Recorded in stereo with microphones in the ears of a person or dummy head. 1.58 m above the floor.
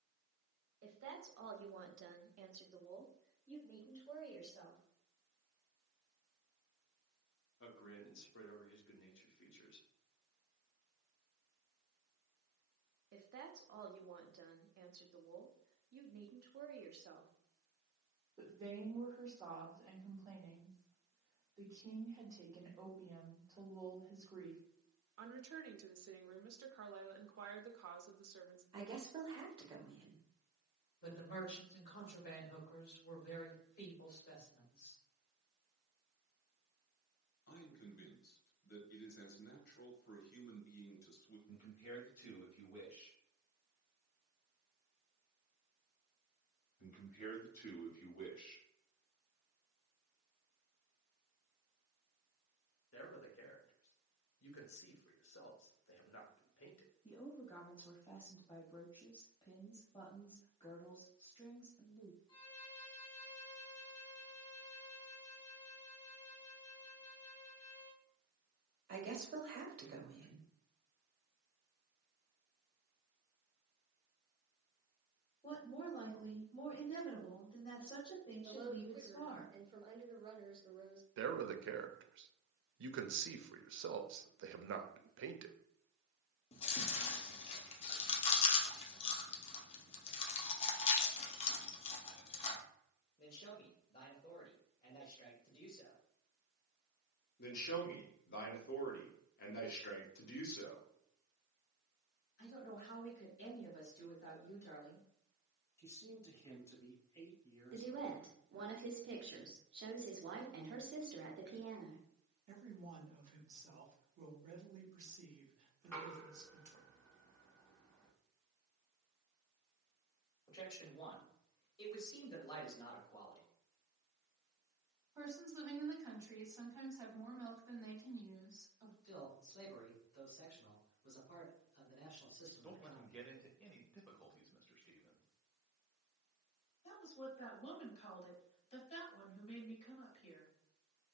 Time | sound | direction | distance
0.8 | a woman speaking | 75° right (ahead or behind) | 1.1 m
7.6 | a man speaking | 70° left (ahead or behind) | 0.8 m
13.1 | a woman speaking | 55° right (ahead or behind) | 0.7 m
18.4 | a woman speaking | 25° right (ahead or behind) | 1.2 m
25.2 | a woman speaking | 75° right (ahead or behind) | 0.5 m
28.7 | a woman speaking | 25° right (ahead or behind) | 1.0 m
31.0 | a man speaking | 60° left (ahead or behind) | 1.6 m
37.5 | a man speaking | 65° left (ahead or behind) | 1.3 m
41.5 | a man speaking | 40° left (ahead or behind) | 1.6 m
46.8 | a man speaking | 50° left (ahead or behind) | 1.6 m
52.9 | a man speaking | 80° left | 0.9 m
57.0 | a woman speaking | 25° left (ahead or behind) | 1.4 m
62.3 | a violin | 25° left (ahead or behind) | 0.5 m
68.9 | a woman speaking | 55° right (ahead or behind) | 1.6 m
75.4 | a woman speaking | 30° left (ahead or behind) | 1.4 m
78.4 | a woman speaking | 30° right (ahead or behind) | 0.9 m
81.2 | a man speaking | 70° right (ahead or behind) | 0.5 m
86.5 | chewing | 40° left (ahead or behind) | 0.6 m
93.2 | a man speaking | 35° left (ahead or behind) | 0.9 m
97.4 | a man speaking | 60° left (ahead or behind) | 0.9 m
102.4 | a woman speaking | 70° left (ahead or behind) | 1.5 m
105.8 | a man speaking | 20° left (ahead or behind) | 1.7 m
107.7 | a woman speaking | 60° right (ahead or behind) | 0.9 m
112.5 | a man speaking | 45° right (ahead or behind) | 1.2 m
115.8 | knocking | 5° left (ahead or behind) | 0.8 m
120.5 | a man speaking | 30° left (ahead or behind) | 1.5 m
125.2 | a woman speaking | 20° right (ahead or behind) | 1.5 m
129.0 | a man speaking | 50° left (ahead or behind) | 1.8 m
132.6 | a man speaking | 5° left (ahead or behind) | 0.7 m
136.8 | a woman speaking | 40° left (ahead or behind) | 1.5 m